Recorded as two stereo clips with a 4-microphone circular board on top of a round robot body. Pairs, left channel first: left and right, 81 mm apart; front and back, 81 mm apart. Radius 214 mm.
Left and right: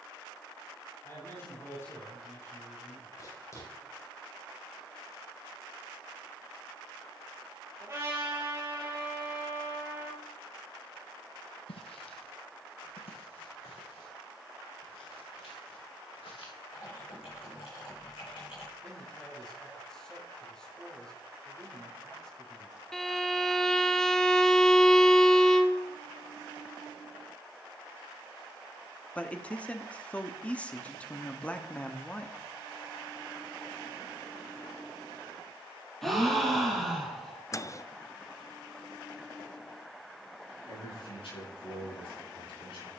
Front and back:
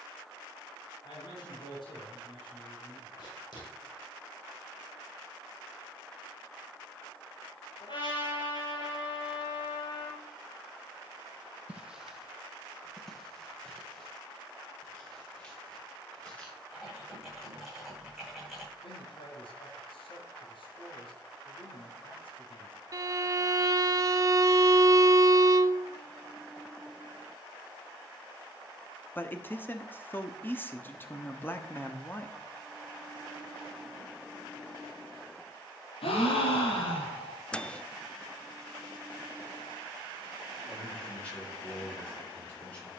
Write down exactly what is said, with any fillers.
I mentioned Voltaire. I mentioned But it isn't so easy to turn a black man white. I think you can show the boy with intention.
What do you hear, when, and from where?
1.0 s a man speaking: 30° left, 5 m
3.2 s writing: 40° left, 6 m
7.8 s a trumpet: 30° right, 4 m
11.7 s footsteps: 105° left, 0.8 m; by 16.5 s 80° left, 4 m
16.7 s typing on a keyboard: 90° left, 8 m
18.8 s a man speaking: 5° left, 3 m
22.9 s a violin: 170° left, 1.3 m
29.1 s a man speaking: 35° left, 1.5 m
36.0 s a gasp: 5° left, 3.5 m
37.5 s a microwave: 70° left, 0.7 m
40.7 s a man speaking: 75° left, 8.5 m